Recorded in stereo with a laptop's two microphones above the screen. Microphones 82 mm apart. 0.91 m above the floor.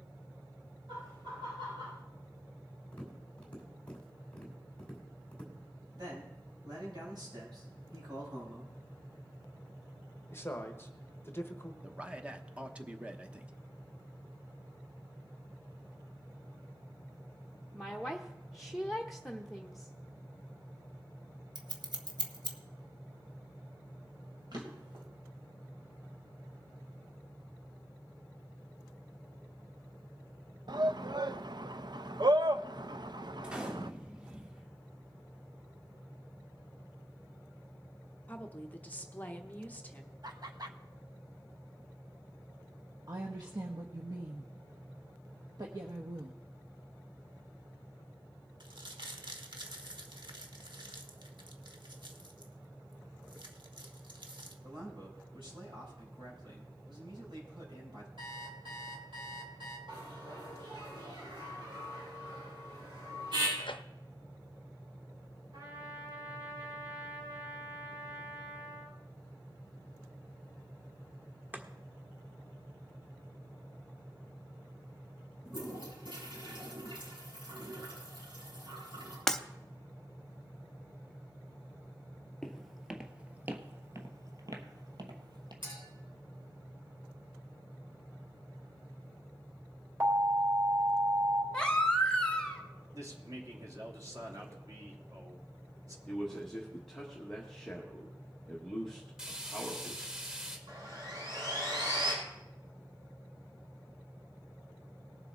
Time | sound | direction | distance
0.9 | laughter | 80° right | 5 m
2.9 | tapping | 15° left (ahead or behind) | 2.5 m
6.0 | a man speaking | 60° right (ahead or behind) | 6 m
10.3 | a man speaking | 30° left (ahead or behind) | 1.1 m
11.8 | a man speaking | 15° right (ahead or behind) | 1.0 m
17.7 | a woman speaking | centre (ahead or behind) | 0.9 m
21.6 | scissors | 65° right (ahead or behind) | 1.3 m
24.5 | a drawer | 65° right (ahead or behind) | 2.5 m
30.7 | a shout | 60° right (ahead or behind) | 0.5 m
33.4 | a gunshot | 15° right (ahead or behind) | 1.4 m
38.3 | a woman speaking | 20° left (ahead or behind) | 0.9 m
40.2 | laughter | 55° right (ahead or behind) | 1.1 m
43.1 | a woman speaking | 50° right (ahead or behind) | 1.0 m
48.6 | crumpling | 70° right (ahead or behind) | 1.1 m
54.6 | a man speaking | 85° right | 6 m
58.2 | an alarm clock | 85° right | 2.5 m
59.9 | a bell | 85° right | 7.5 m
63.6 | tearing paper | 85° left | 0.5 m
65.5 | a trumpet | 65° right (ahead or behind) | 3.5 m
71.5 | chopping | 20° right (ahead or behind) | 1.4 m
75.5 | a toilet flushing | 75° right (ahead or behind) | 7 m
79.3 | breaking glass | 5° left (ahead or behind) | 0.7 m
82.4 | footsteps | 5° left (ahead or behind) | 1.1 m
85.6 | a clink | 80° right | 4.5 m
90.0 | an alarm | 25° right (ahead or behind) | 3.5 m
91.5 | a baby crying | 10° left (ahead or behind) | 1.1 m
92.9 | a man speaking | 45° right (ahead or behind) | 2.5 m
96.1 | a man speaking | 5° left (ahead or behind) | 1.3 m
99.2 | frying | 10° right (ahead or behind) | 1.5 m
100.7 | sawing | 75° right (ahead or behind) | 7 m